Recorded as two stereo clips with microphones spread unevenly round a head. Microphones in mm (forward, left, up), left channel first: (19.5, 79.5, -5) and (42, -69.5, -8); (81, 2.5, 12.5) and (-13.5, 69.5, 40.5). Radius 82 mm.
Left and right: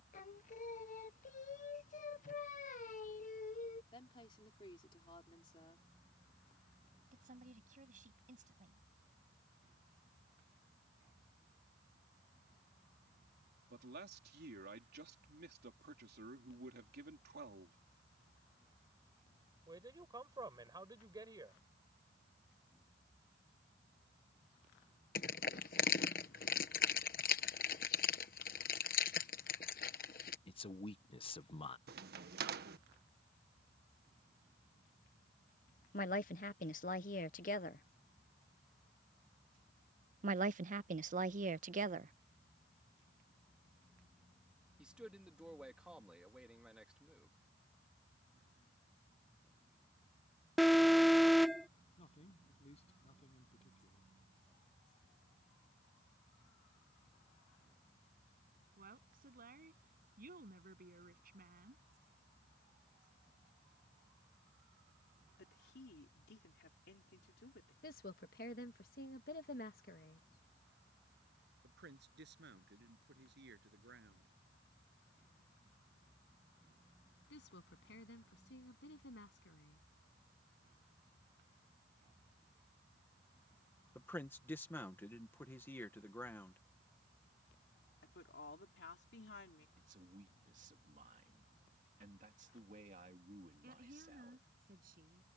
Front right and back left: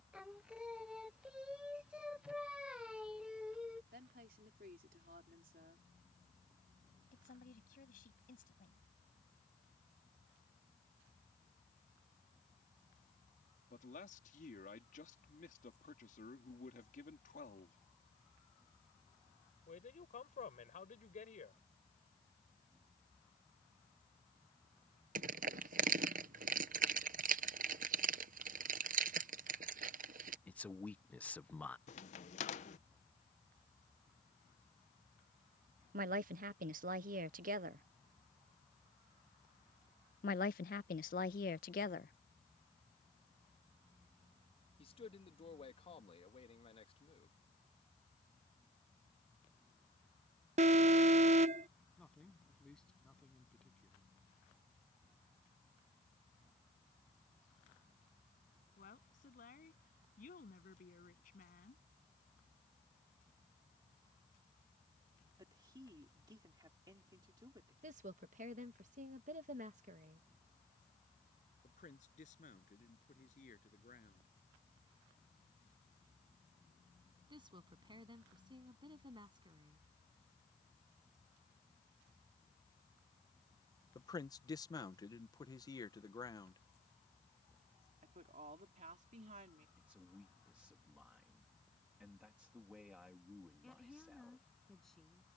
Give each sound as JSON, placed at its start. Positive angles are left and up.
{"t": 0.1, "sound": "singing", "azimuth_deg": 60}
{"t": 3.9, "sound": "a woman speaking", "azimuth_deg": 160}
{"t": 7.1, "sound": "a woman speaking", "azimuth_deg": -45}
{"t": 13.7, "sound": "a man speaking", "azimuth_deg": -65}
{"t": 19.7, "sound": "a man speaking", "azimuth_deg": -15}
{"t": 25.1, "sound": "crushing", "azimuth_deg": 140}
{"t": 30.5, "sound": "a man speaking", "azimuth_deg": 45}
{"t": 31.9, "sound": "a crack", "azimuth_deg": -65}
{"t": 35.9, "sound": "a woman speaking", "azimuth_deg": 145}
{"t": 40.2, "sound": "a woman speaking", "azimuth_deg": -55}
{"t": 44.8, "sound": "a man speaking", "azimuth_deg": 0}
{"t": 50.6, "sound": "an alarm", "azimuth_deg": -170}
{"t": 52.0, "sound": "a man speaking", "azimuth_deg": 50}
{"t": 58.8, "sound": "a woman speaking", "azimuth_deg": -55}
{"t": 65.4, "sound": "a man speaking", "azimuth_deg": 90}
{"t": 67.8, "sound": "a woman speaking", "azimuth_deg": 135}
{"t": 71.6, "sound": "a man speaking", "azimuth_deg": -75}
{"t": 77.3, "sound": "a woman speaking", "azimuth_deg": 95}
{"t": 84.0, "sound": "a man speaking", "azimuth_deg": 20}
{"t": 88.0, "sound": "a woman speaking", "azimuth_deg": 125}
{"t": 89.8, "sound": "a man speaking", "azimuth_deg": -130}
{"t": 93.6, "sound": "a woman speaking", "azimuth_deg": -125}